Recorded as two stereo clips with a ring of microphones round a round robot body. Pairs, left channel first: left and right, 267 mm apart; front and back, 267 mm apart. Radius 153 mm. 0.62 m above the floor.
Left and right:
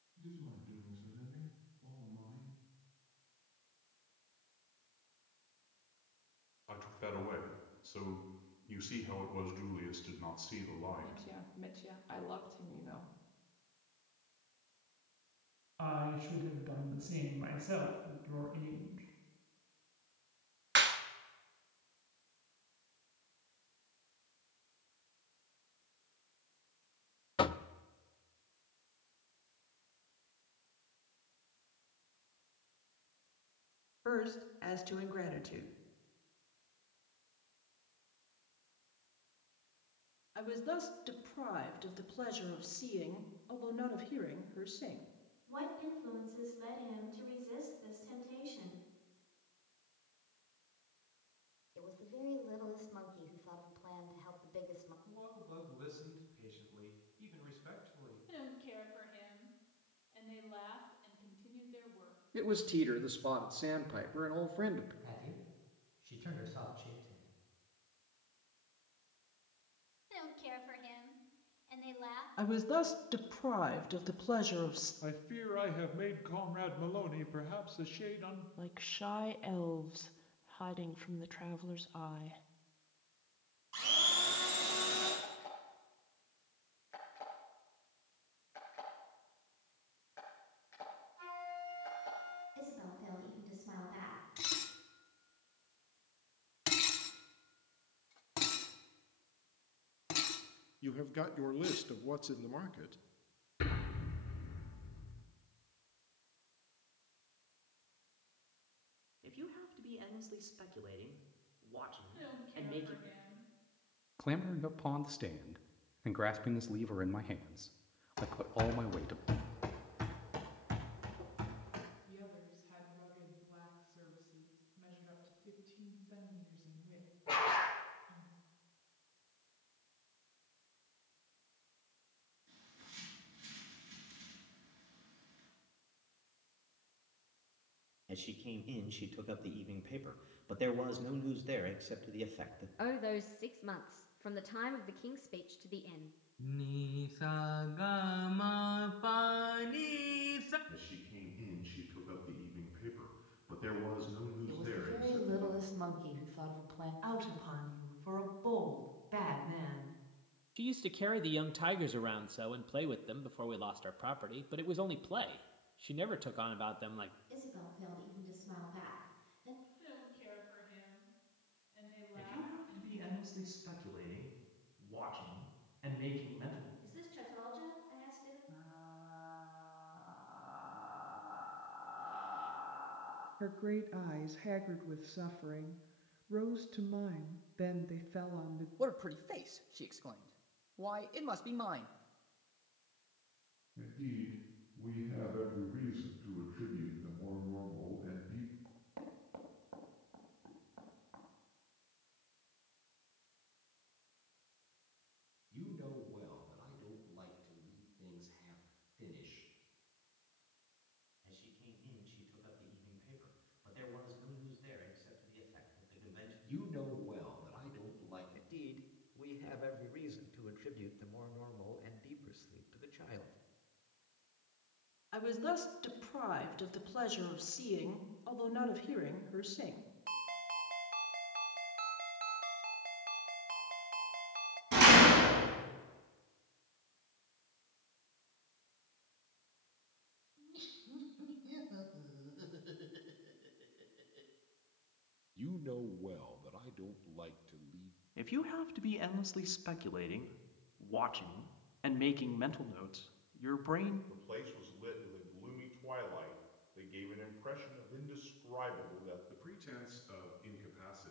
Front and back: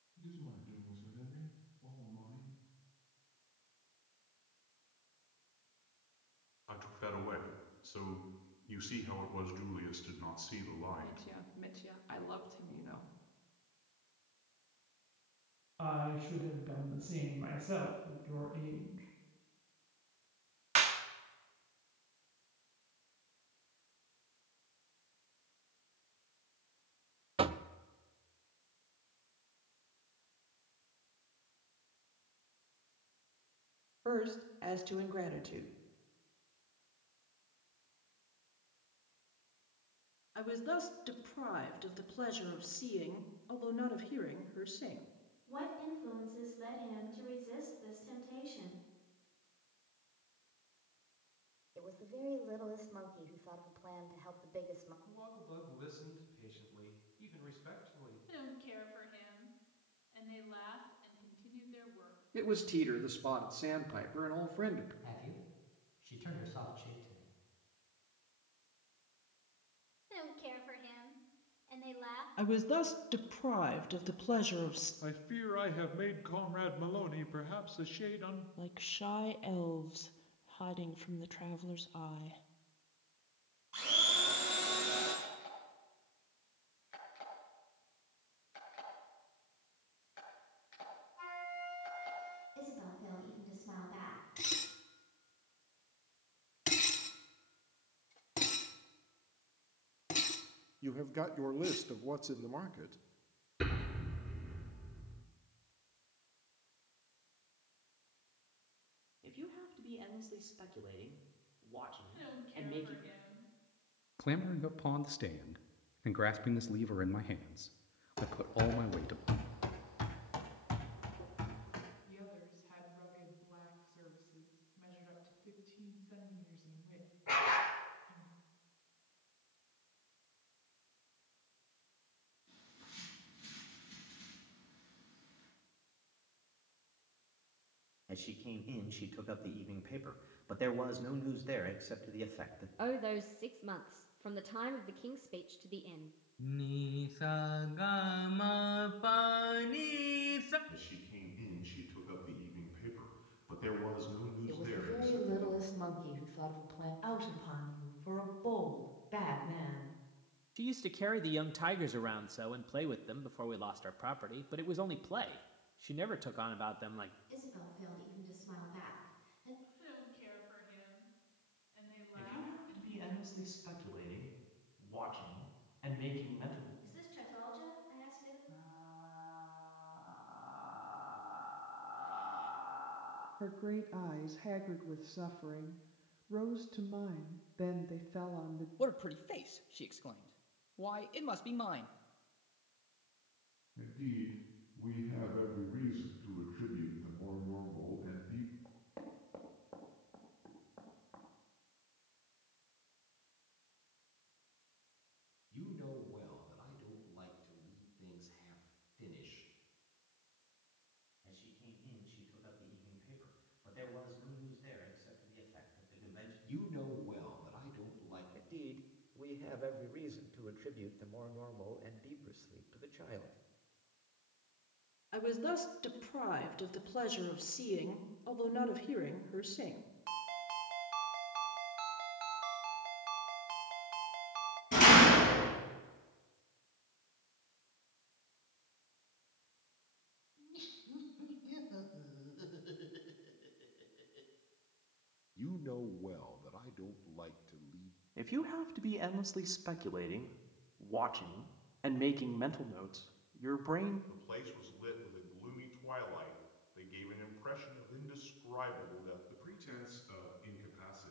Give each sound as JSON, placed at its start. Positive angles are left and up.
{"t": 0.2, "sound": "a man speaking", "azimuth_deg": -65, "distance_m": 7.0}
{"t": 6.7, "sound": "a man speaking", "azimuth_deg": 30, "distance_m": 3.0}
{"t": 11.0, "sound": "a woman speaking", "azimuth_deg": 20, "distance_m": 1.7}
{"t": 15.8, "sound": "a woman speaking", "azimuth_deg": -110, "distance_m": 3.0}
{"t": 20.8, "sound": "a clap", "azimuth_deg": -120, "distance_m": 1.1}
{"t": 27.4, "sound": "knocking", "azimuth_deg": 140, "distance_m": 0.5}
{"t": 34.0, "sound": "a woman speaking", "azimuth_deg": 110, "distance_m": 1.8}
{"t": 40.4, "sound": "a woman speaking", "azimuth_deg": 40, "distance_m": 1.6}
{"t": 45.5, "sound": "a woman speaking", "azimuth_deg": -85, "distance_m": 6.5}
{"t": 51.8, "sound": "a woman speaking", "azimuth_deg": 100, "distance_m": 2.5}
{"t": 55.0, "sound": "a man speaking", "azimuth_deg": -50, "distance_m": 4.0}
{"t": 58.3, "sound": "a woman speaking", "azimuth_deg": 25, "distance_m": 2.0}
{"t": 62.3, "sound": "a man speaking", "azimuth_deg": -125, "distance_m": 1.1}
{"t": 65.0, "sound": "a man speaking", "azimuth_deg": -35, "distance_m": 4.0}
{"t": 70.1, "sound": "a woman speaking", "azimuth_deg": 85, "distance_m": 2.0}
{"t": 72.4, "sound": "a woman speaking", "azimuth_deg": 30, "distance_m": 1.0}
{"t": 75.0, "sound": "a man speaking", "azimuth_deg": 35, "distance_m": 1.0}
{"t": 78.6, "sound": "a woman speaking", "azimuth_deg": 10, "distance_m": 0.6}
{"t": 83.7, "sound": "a blender", "azimuth_deg": -95, "distance_m": 6.5}
{"t": 85.2, "sound": "an alarm clock", "azimuth_deg": 10, "distance_m": 6.0}
{"t": 91.2, "sound": "a flute", "azimuth_deg": -35, "distance_m": 6.5}
{"t": 92.5, "sound": "a woman speaking", "azimuth_deg": -65, "distance_m": 5.5}
{"t": 94.4, "sound": "dishes clattering", "azimuth_deg": 65, "distance_m": 0.9}
{"t": 100.8, "sound": "a man speaking", "azimuth_deg": 105, "distance_m": 0.9}
{"t": 103.6, "sound": "an explosion", "azimuth_deg": 90, "distance_m": 3.5}
{"t": 109.2, "sound": "a woman speaking", "azimuth_deg": -110, "distance_m": 1.8}
{"t": 112.0, "sound": "a woman speaking", "azimuth_deg": -30, "distance_m": 5.0}
{"t": 114.2, "sound": "a man speaking", "azimuth_deg": 0, "distance_m": 0.6}
{"t": 118.2, "sound": "running footsteps", "azimuth_deg": 70, "distance_m": 1.9}
{"t": 122.1, "sound": "a woman speaking", "azimuth_deg": -30, "distance_m": 7.5}
{"t": 127.3, "sound": "a dog barking", "azimuth_deg": 15, "distance_m": 4.5}
{"t": 132.5, "sound": "a bird", "azimuth_deg": -70, "distance_m": 6.0}
{"t": 138.1, "sound": "a man speaking", "azimuth_deg": -110, "distance_m": 1.3}
{"t": 142.8, "sound": "a woman speaking", "azimuth_deg": 120, "distance_m": 0.7}
{"t": 146.4, "sound": "singing", "azimuth_deg": 50, "distance_m": 0.7}
{"t": 150.7, "sound": "a man speaking", "azimuth_deg": -20, "distance_m": 6.0}
{"t": 154.5, "sound": "a woman speaking", "azimuth_deg": -55, "distance_m": 2.5}
{"t": 157.0, "sound": "a woman speaking", "azimuth_deg": -65, "distance_m": 3.0}
{"t": 160.6, "sound": "a man speaking", "azimuth_deg": -125, "distance_m": 0.6}
{"t": 167.3, "sound": "a woman speaking", "azimuth_deg": -35, "distance_m": 7.5}
{"t": 169.6, "sound": "a woman speaking", "azimuth_deg": 30, "distance_m": 6.0}
{"t": 172.2, "sound": "a woman speaking", "azimuth_deg": -30, "distance_m": 5.0}
{"t": 176.8, "sound": "a woman speaking", "azimuth_deg": -30, "distance_m": 8.5}
{"t": 178.5, "sound": "frying", "azimuth_deg": -5, "distance_m": 3.0}
{"t": 183.4, "sound": "a woman speaking", "azimuth_deg": -110, "distance_m": 0.8}
{"t": 188.8, "sound": "a man speaking", "azimuth_deg": -30, "distance_m": 0.6}
{"t": 193.8, "sound": "a man speaking", "azimuth_deg": -25, "distance_m": 4.0}
{"t": 198.7, "sound": "knocking", "azimuth_deg": -80, "distance_m": 2.5}
{"t": 205.5, "sound": "a man speaking", "azimuth_deg": -35, "distance_m": 4.5}
{"t": 211.2, "sound": "a man speaking", "azimuth_deg": -80, "distance_m": 5.5}
{"t": 216.5, "sound": "a man speaking", "azimuth_deg": -5, "distance_m": 4.0}
{"t": 218.3, "sound": "a man speaking", "azimuth_deg": 100, "distance_m": 2.0}
{"t": 225.1, "sound": "a woman speaking", "azimuth_deg": 55, "distance_m": 1.8}
{"t": 230.1, "sound": "a ringtone", "azimuth_deg": -150, "distance_m": 0.8}
{"t": 234.7, "sound": "a door slam", "azimuth_deg": -65, "distance_m": 4.5}
{"t": 240.4, "sound": "laughter", "azimuth_deg": -40, "distance_m": 2.5}
{"t": 245.4, "sound": "a man speaking", "azimuth_deg": -60, "distance_m": 0.8}
{"t": 248.2, "sound": "a woman speaking", "azimuth_deg": 105, "distance_m": 1.0}
{"t": 254.1, "sound": "a man speaking", "azimuth_deg": -25, "distance_m": 2.5}
{"t": 259.3, "sound": "a man speaking", "azimuth_deg": -5, "distance_m": 6.0}